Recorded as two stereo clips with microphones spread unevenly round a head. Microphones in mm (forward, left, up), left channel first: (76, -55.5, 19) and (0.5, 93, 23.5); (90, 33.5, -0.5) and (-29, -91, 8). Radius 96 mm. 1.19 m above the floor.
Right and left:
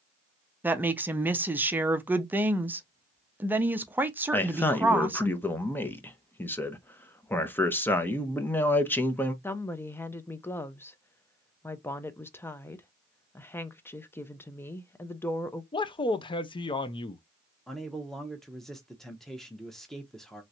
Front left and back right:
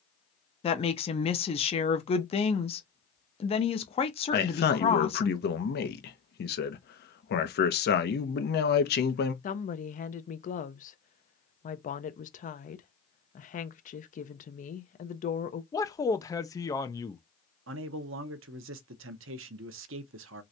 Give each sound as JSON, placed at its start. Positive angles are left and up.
{"t": 0.6, "sound": "a woman speaking", "azimuth_deg": 45, "distance_m": 0.6}
{"t": 4.3, "sound": "a man speaking", "azimuth_deg": 15, "distance_m": 0.7}
{"t": 9.4, "sound": "a woman speaking", "azimuth_deg": 10, "distance_m": 0.6}
{"t": 15.7, "sound": "a man speaking", "azimuth_deg": -15, "distance_m": 0.5}
{"t": 17.7, "sound": "a man speaking", "azimuth_deg": -150, "distance_m": 0.5}